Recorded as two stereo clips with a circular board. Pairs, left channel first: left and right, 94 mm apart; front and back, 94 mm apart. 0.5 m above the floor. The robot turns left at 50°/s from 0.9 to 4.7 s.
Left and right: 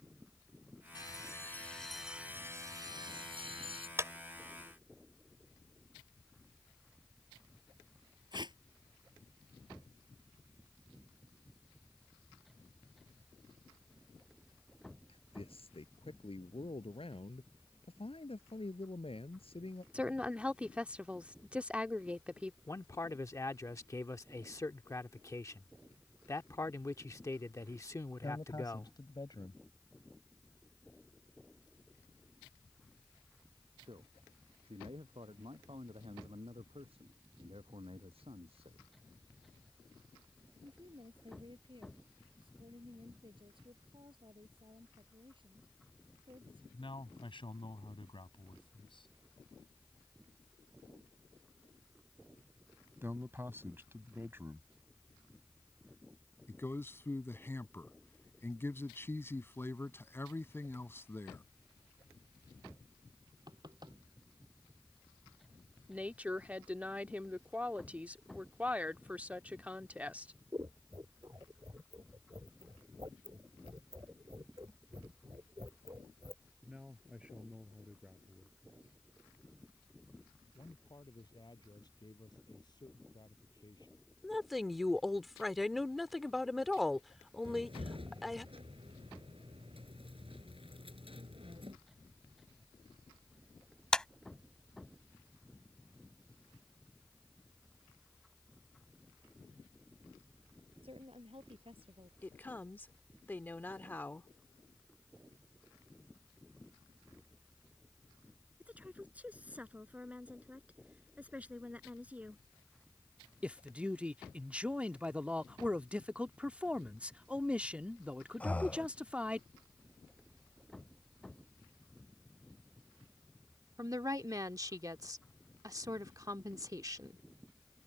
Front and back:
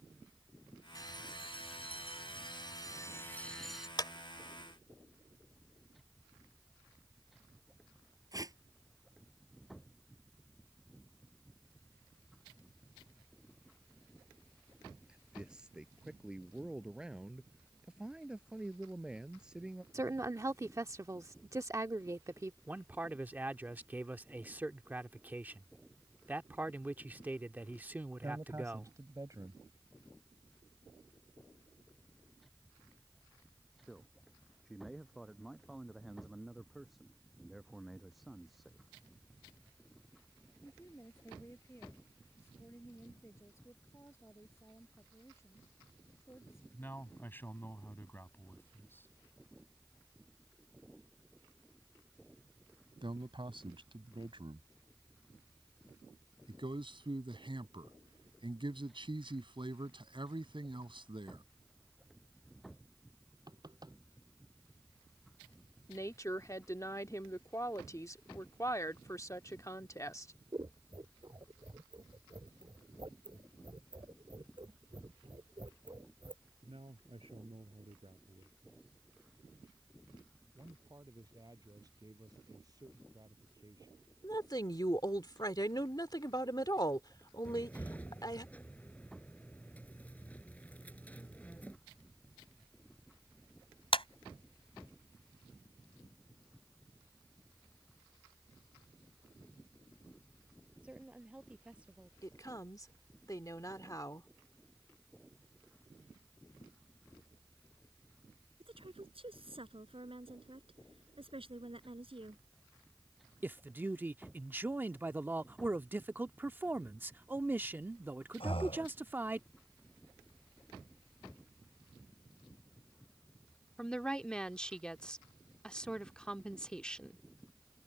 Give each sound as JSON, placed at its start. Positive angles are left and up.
{"t": 0.9, "sound": "a bell", "azimuth_deg": 50}
{"t": 4.0, "sound": "a clap", "azimuth_deg": -35}
{"t": 8.3, "sound": "tape being pulled", "azimuth_deg": -130}
{"t": 15.1, "sound": "a man speaking", "azimuth_deg": 100}
{"t": 19.9, "sound": "a woman speaking", "azimuth_deg": -155}
{"t": 22.7, "sound": "a man speaking", "azimuth_deg": 120}
{"t": 28.2, "sound": "a man speaking", "azimuth_deg": 130}
{"t": 33.9, "sound": "a man speaking", "azimuth_deg": -90}
{"t": 40.6, "sound": "a woman speaking", "azimuth_deg": -60}
{"t": 46.7, "sound": "a man speaking", "azimuth_deg": 70}
{"t": 53.0, "sound": "a man speaking", "azimuth_deg": -155}
{"t": 56.5, "sound": "a man speaking", "azimuth_deg": 155}
{"t": 63.5, "sound": "knocking", "azimuth_deg": -135}
{"t": 65.9, "sound": "a woman speaking", "azimuth_deg": -25}
{"t": 70.5, "sound": "scissors", "azimuth_deg": -140}
{"t": 76.6, "sound": "a man speaking", "azimuth_deg": -170}
{"t": 80.5, "sound": "a man speaking", "azimuth_deg": 135}
{"t": 84.2, "sound": "a woman speaking", "azimuth_deg": 0}
{"t": 87.5, "sound": "a cupboard door", "azimuth_deg": -75}
{"t": 93.9, "sound": "a clap", "azimuth_deg": 10}
{"t": 100.8, "sound": "a woman speaking", "azimuth_deg": -100}
{"t": 102.2, "sound": "a woman speaking", "azimuth_deg": 30}
{"t": 108.6, "sound": "a woman speaking", "azimuth_deg": -165}
{"t": 113.4, "sound": "a man speaking", "azimuth_deg": -145}
{"t": 118.4, "sound": "breathing", "azimuth_deg": 15}
{"t": 123.8, "sound": "a woman speaking", "azimuth_deg": -75}